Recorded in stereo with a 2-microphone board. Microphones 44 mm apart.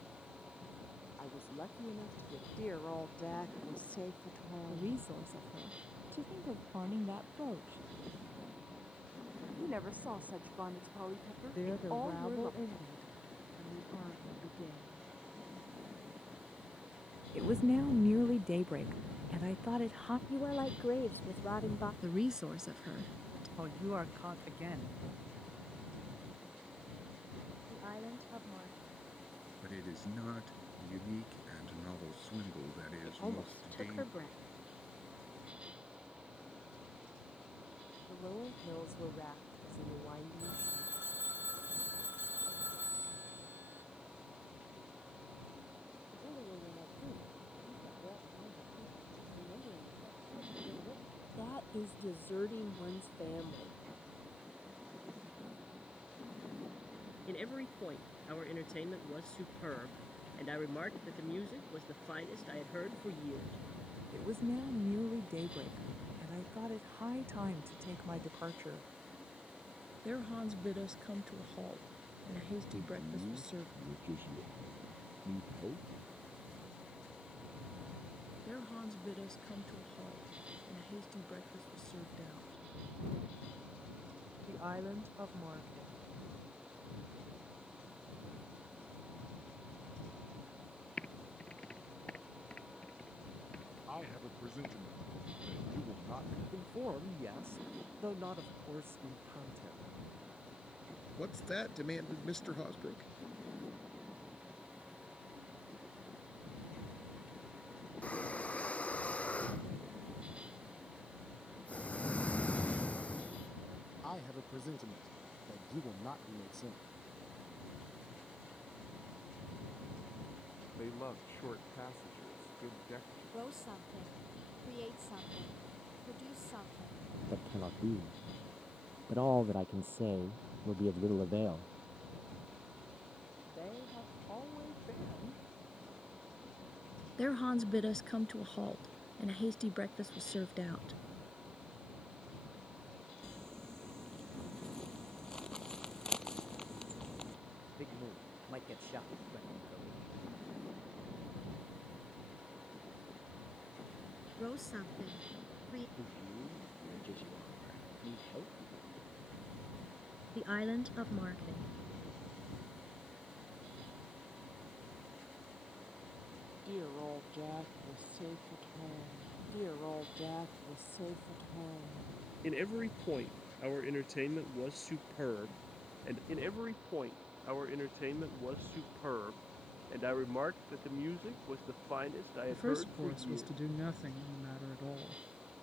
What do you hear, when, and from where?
1.2 s a woman speaking: 65° left (ahead or behind)
2.6 s a woman speaking: 30° left (ahead or behind)
4.7 s a woman speaking: 60° right (ahead or behind)
9.6 s a woman speaking: 40° right (ahead or behind)
11.5 s a woman speaking: 35° left (ahead or behind)
17.3 s a woman speaking: 15° right (ahead or behind)
20.3 s a woman speaking: 60° left (ahead or behind)
22.0 s a woman speaking: 15° right (ahead or behind)
23.6 s a man speaking: 55° right (ahead or behind)
27.7 s a woman speaking: 70° right (ahead or behind)
29.6 s a man speaking: 5° right (ahead or behind)
33.0 s a woman speaking: 40° left (ahead or behind)
38.1 s a woman speaking: 70° left (ahead or behind)
40.4 s a phone ringing: 60° right (ahead or behind)
46.1 s a woman speaking: 65° left (ahead or behind)
51.4 s a woman speaking: 60° left (ahead or behind)
57.3 s a man speaking: 20° left (ahead or behind)
64.1 s a woman speaking: 80° right
70.0 s a woman speaking: 20° right (ahead or behind)
72.7 s a man speaking: 65° right (ahead or behind)
78.5 s a woman speaking: 15° left (ahead or behind)
84.5 s a woman speaking: 75° right (ahead or behind)
91.0 s typing on a keyboard: 25° left (ahead or behind)
93.9 s a man speaking: 15° right (ahead or behind)
96.5 s a man speaking: 70° right (ahead or behind)
101.2 s a man speaking: 10° left (ahead or behind)
108.0 s breathing: 35° left (ahead or behind)
114.0 s a man speaking: 10° left (ahead or behind)
120.8 s a man speaking: 75° left (ahead or behind)
123.3 s a woman speaking: 15° right (ahead or behind)
127.3 s a man speaking: 65° right (ahead or behind)
133.5 s a woman speaking: 35° left (ahead or behind)
137.2 s a woman speaking: 15° left (ahead or behind)
143.2 s crumpling: 20° left (ahead or behind)
147.8 s a man speaking: 65° right (ahead or behind)
154.4 s a woman speaking: centre (ahead or behind)
156.0 s a man speaking: 40° left (ahead or behind)
160.3 s a woman speaking: 25° right (ahead or behind)
166.7 s a woman speaking: 35° right (ahead or behind)
169.5 s a woman speaking: 70° left (ahead or behind)
172.4 s a man speaking: 5° right (ahead or behind)
176.3 s a man speaking: 60° right (ahead or behind)
182.5 s a woman speaking: 20° right (ahead or behind)